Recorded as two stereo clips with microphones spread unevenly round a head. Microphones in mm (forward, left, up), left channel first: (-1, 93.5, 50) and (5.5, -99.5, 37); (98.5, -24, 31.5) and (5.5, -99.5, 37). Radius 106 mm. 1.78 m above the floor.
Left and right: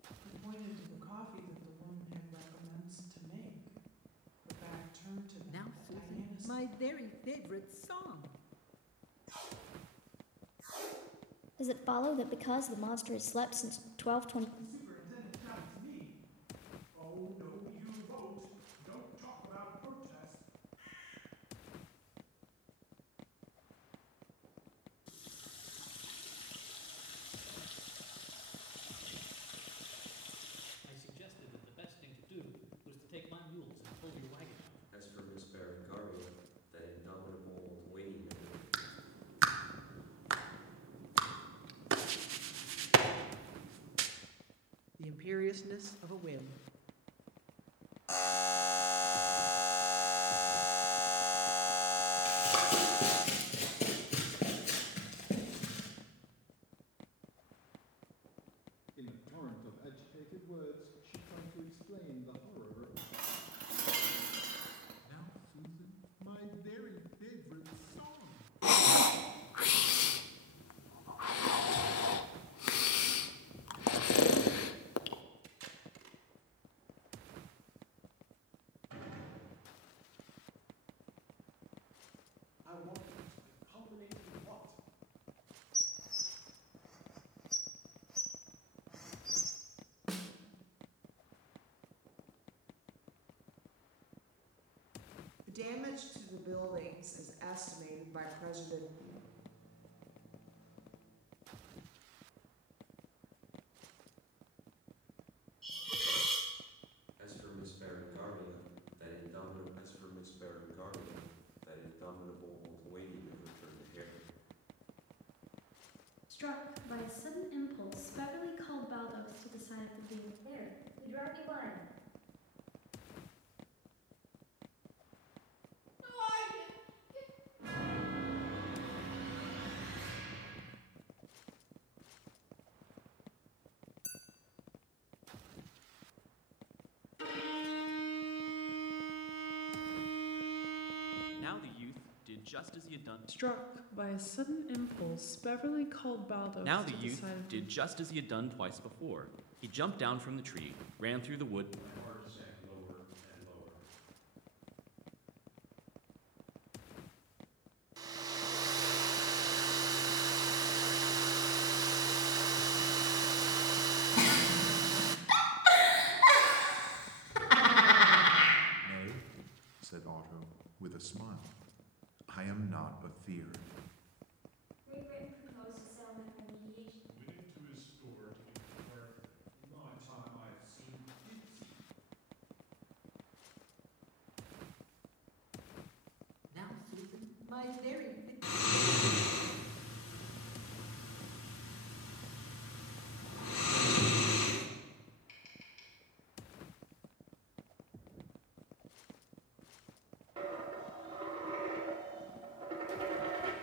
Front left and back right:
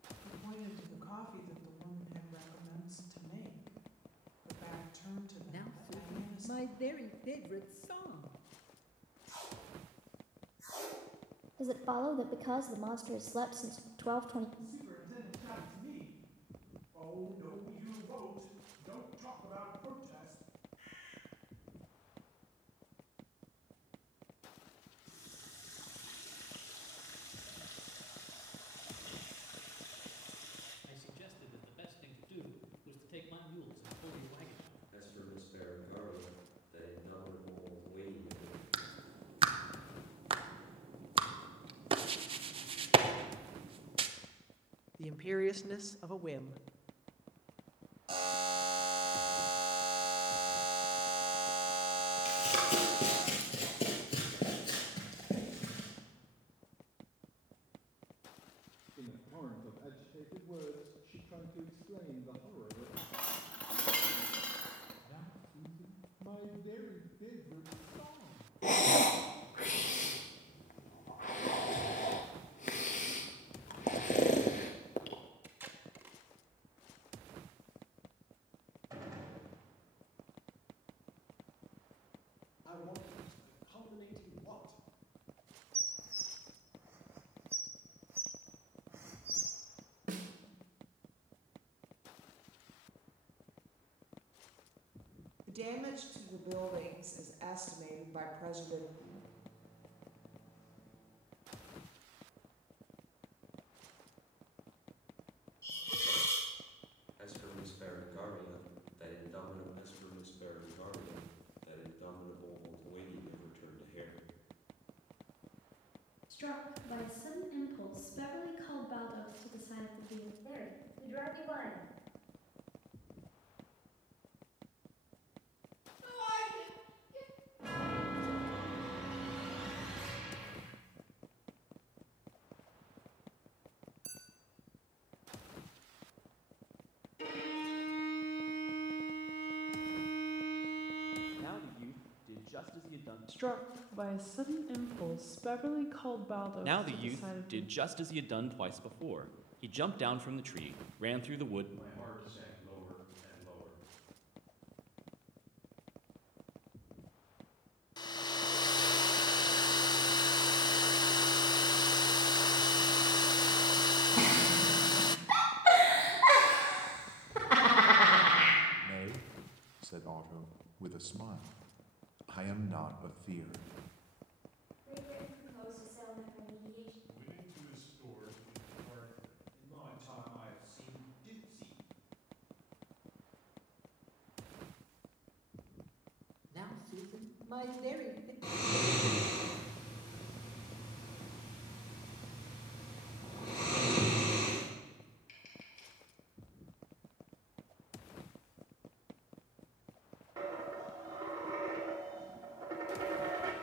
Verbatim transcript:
I pointed to the coffee that the woman had recommenced to make. Her back turned to them. Now, Susan, my very favorite song. Does it follow that because the monster has slept since twelve twenty? Superintendent comes to me. Oh, no, you won't. Don't talk about protest. I suggested that the best thing to do was to take my mules and pull your wagon out. As for Miss Berengaria, they know it all waiting. The imperiousness of a whim. In a torrent of agitated words, she tried to explain the horror of it. Now, Susan, my very favorite song. I want to culminate in what? The damage to the buildings is estimated by President As for Miss Berengaria, that indomitable as for Miss Berengaria, that indomitable old lady who returned to here. Struck by a sudden impulse, Beverly called Baldos to the side of the wheel. There, the directly blind. Just as he had done. Struck by a sudden impulse, Beverly called Baldos. Now the youth did just as he had done twice before. He jumped down from the tree, ran through the wood. My heart sank lower and lower. No, said Otto with a smile. I am not afeard. Great Britain proposed a settlement by mediation. Winning to restore to the part. In my time I have seen Dipsy. Now, Susan, my very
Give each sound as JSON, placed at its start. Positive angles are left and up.
{"t": 0.2, "sound": "a woman speaking", "azimuth_deg": -20, "distance_m": 3.0}
{"t": 5.5, "sound": "a man speaking", "azimuth_deg": 65, "distance_m": 0.7}
{"t": 9.3, "sound": "tape being pulled", "azimuth_deg": -20, "distance_m": 6.0}
{"t": 11.6, "sound": "a woman speaking", "azimuth_deg": 150, "distance_m": 0.6}
{"t": 14.6, "sound": "a woman speaking", "azimuth_deg": -90, "distance_m": 3.5}
{"t": 20.8, "sound": "a bird", "azimuth_deg": 35, "distance_m": 2.5}
{"t": 25.1, "sound": "a running tap", "azimuth_deg": 90, "distance_m": 1.0}
{"t": 30.9, "sound": "a man speaking", "azimuth_deg": 35, "distance_m": 2.0}
{"t": 34.9, "sound": "a man speaking", "azimuth_deg": 65, "distance_m": 3.0}
{"t": 38.7, "sound": "a clap", "azimuth_deg": -110, "distance_m": 0.8}
{"t": 45.0, "sound": "a woman speaking", "azimuth_deg": -50, "distance_m": 0.7}
{"t": 48.1, "sound": "a buzzer", "azimuth_deg": 165, "distance_m": 0.6}
{"t": 52.2, "sound": "running footsteps", "azimuth_deg": 40, "distance_m": 3.0}
{"t": 59.0, "sound": "a man speaking", "azimuth_deg": 115, "distance_m": 2.0}
{"t": 63.0, "sound": "dishes clattering", "azimuth_deg": -40, "distance_m": 2.0}
{"t": 65.0, "sound": "a man speaking", "azimuth_deg": 105, "distance_m": 1.4}
{"t": 68.6, "sound": "breathing", "azimuth_deg": 90, "distance_m": 0.6}
{"t": 75.4, "sound": "tape being pulled", "azimuth_deg": -75, "distance_m": 1.7}
{"t": 78.9, "sound": "a gunshot", "azimuth_deg": -80, "distance_m": 4.5}
{"t": 82.7, "sound": "a man speaking", "azimuth_deg": -10, "distance_m": 3.5}
{"t": 85.7, "sound": "dishes clattering", "azimuth_deg": 170, "distance_m": 0.8}
{"t": 90.1, "sound": "a snare drum", "azimuth_deg": 180, "distance_m": 0.9}
{"t": 95.5, "sound": "a woman speaking", "azimuth_deg": -120, "distance_m": 1.2}
{"t": 99.0, "sound": "a microwave", "azimuth_deg": -30, "distance_m": 5.0}
{"t": 105.6, "sound": "a hiss", "azimuth_deg": 15, "distance_m": 1.5}
{"t": 107.2, "sound": "a man speaking", "azimuth_deg": -45, "distance_m": 6.5}
{"t": 109.8, "sound": "a man speaking", "azimuth_deg": 15, "distance_m": 3.5}
{"t": 116.3, "sound": "a woman speaking", "azimuth_deg": 60, "distance_m": 2.5}
{"t": 120.4, "sound": "a woman speaking", "azimuth_deg": -20, "distance_m": 7.0}
{"t": 126.0, "sound": "a shout", "azimuth_deg": 35, "distance_m": 3.0}
{"t": 127.6, "sound": "a chime", "azimuth_deg": -55, "distance_m": 4.5}
{"t": 134.0, "sound": "a clink", "azimuth_deg": 165, "distance_m": 1.8}
{"t": 137.2, "sound": "a violin", "azimuth_deg": 80, "distance_m": 2.0}
{"t": 141.4, "sound": "a man speaking", "azimuth_deg": 115, "distance_m": 0.7}
{"t": 143.3, "sound": "a woman speaking", "azimuth_deg": 130, "distance_m": 0.8}
{"t": 146.6, "sound": "a man speaking", "azimuth_deg": -120, "distance_m": 0.7}
{"t": 151.8, "sound": "a man speaking", "azimuth_deg": -35, "distance_m": 3.5}
{"t": 158.0, "sound": "a hair dryer", "azimuth_deg": -15, "distance_m": 0.5}
{"t": 164.2, "sound": "a giggle", "azimuth_deg": 120, "distance_m": 2.5}
{"t": 168.8, "sound": "a man speaking", "azimuth_deg": -105, "distance_m": 0.9}
{"t": 174.9, "sound": "a woman speaking", "azimuth_deg": -80, "distance_m": 6.0}
{"t": 177.1, "sound": "a man speaking", "azimuth_deg": -75, "distance_m": 5.0}
{"t": 179.5, "sound": "a man speaking", "azimuth_deg": -40, "distance_m": 4.0}
{"t": 186.5, "sound": "a man speaking", "azimuth_deg": -85, "distance_m": 2.5}
{"t": 188.4, "sound": "snoring", "azimuth_deg": 110, "distance_m": 1.9}
{"t": 195.3, "sound": "tapping", "azimuth_deg": 35, "distance_m": 2.5}
{"t": 200.4, "sound": "a dropped coin", "azimuth_deg": -140, "distance_m": 1.4}